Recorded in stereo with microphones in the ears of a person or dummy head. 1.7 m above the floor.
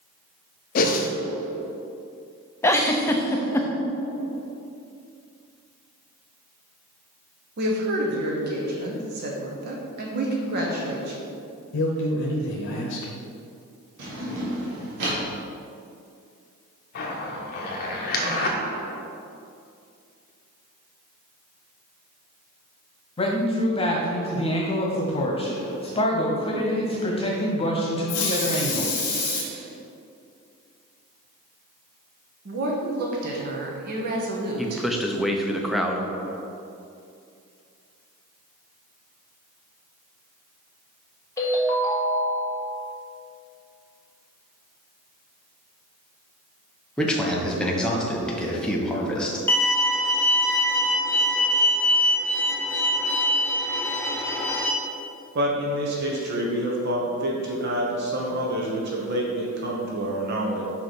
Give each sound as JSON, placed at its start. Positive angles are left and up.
{"t": 0.8, "sound": "a whoosh", "side_deg": 45, "distance_m": 0.6}
{"t": 2.6, "sound": "a giggle", "side_deg": 15, "distance_m": 0.5}
{"t": 7.6, "sound": "a woman speaking", "side_deg": -50, "distance_m": 1.2}
{"t": 11.7, "sound": "a man speaking", "side_deg": 80, "distance_m": 0.9}
{"t": 14.0, "sound": "a drawer", "side_deg": -65, "distance_m": 1.9}
{"t": 16.9, "sound": "a zipper", "side_deg": 50, "distance_m": 1.1}
{"t": 23.2, "sound": "a man speaking", "side_deg": 35, "distance_m": 1.1}
{"t": 28.1, "sound": "a hiss", "side_deg": 80, "distance_m": 1.1}
{"t": 32.5, "sound": "a woman speaking", "side_deg": -50, "distance_m": 1.2}
{"t": 34.6, "sound": "a man speaking", "side_deg": 0, "distance_m": 0.6}
{"t": 41.4, "sound": "a ringtone", "side_deg": 15, "distance_m": 1.7}
{"t": 47.0, "sound": "a man speaking", "side_deg": 0, "distance_m": 1.0}
{"t": 49.5, "sound": "a violin", "side_deg": 15, "distance_m": 0.7}
{"t": 55.4, "sound": "a man speaking", "side_deg": -55, "distance_m": 1.2}